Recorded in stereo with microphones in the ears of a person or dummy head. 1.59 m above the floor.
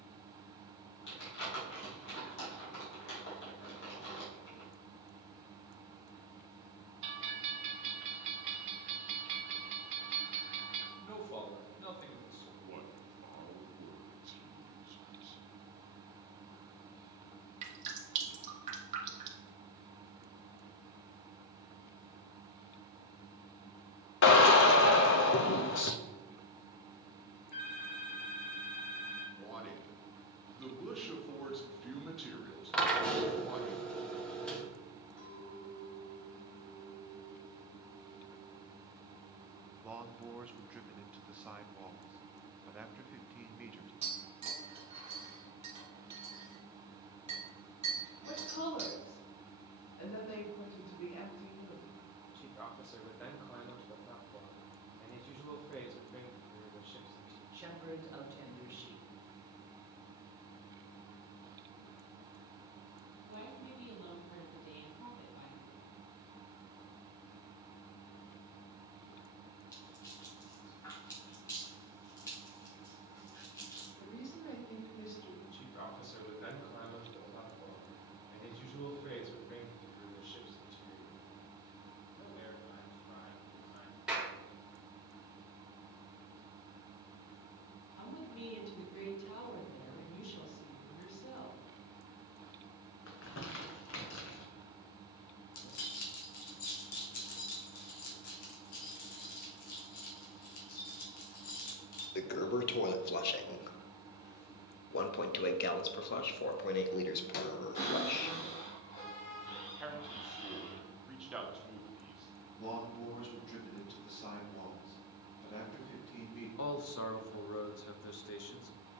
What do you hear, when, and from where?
1.1 s crumpling: 60° left (ahead or behind), 2 m
7.0 s a bell: 35° right (ahead or behind), 0.5 m
11.0 s a man speaking: 20° left (ahead or behind), 2 m
12.6 s a man speaking: 80° right, 1.0 m
17.6 s dripping: 35° right (ahead or behind), 1.7 m
24.2 s a drill: 60° left (ahead or behind), 0.6 m
27.5 s a phone ringing: 65° left (ahead or behind), 2.5 m
29.3 s a man speaking: 5° right (ahead or behind), 1.3 m
32.7 s a drill: 10° left (ahead or behind), 1.4 m
35.2 s a clink: 60° left (ahead or behind), 2.5 m
39.8 s a man speaking: 15° right (ahead or behind), 0.5 m
44.0 s tapping: 35° right (ahead or behind), 1.5 m
48.2 s a woman speaking: 80° left, 1.3 m
52.3 s a man speaking: 5° left (ahead or behind), 0.6 m
57.5 s a man speaking: 15° right (ahead or behind), 1.6 m
63.2 s a woman speaking: 70° left (ahead or behind), 3.5 m
69.7 s a rattle: 15° left (ahead or behind), 0.9 m
74.0 s a woman speaking: 25° left (ahead or behind), 2.5 m
75.5 s a man speaking: 55° left (ahead or behind), 3 m
82.1 s a man speaking: 75° left (ahead or behind), 1.6 m
84.1 s a clap: 5° right (ahead or behind), 3 m
88.0 s a woman speaking: 75° left (ahead or behind), 2 m
93.1 s crumpling: 65° left (ahead or behind), 1.1 m
95.5 s keys jangling: 50° left (ahead or behind), 1.1 m
102.2 s a toilet flushing: 55° left (ahead or behind), 0.6 m
107.7 s a cupboard door: 45° left (ahead or behind), 3.5 m
109.8 s a man speaking: 10° right (ahead or behind), 0.8 m
112.6 s a man speaking: 40° left (ahead or behind), 1.9 m
116.6 s a man speaking: 70° left (ahead or behind), 0.7 m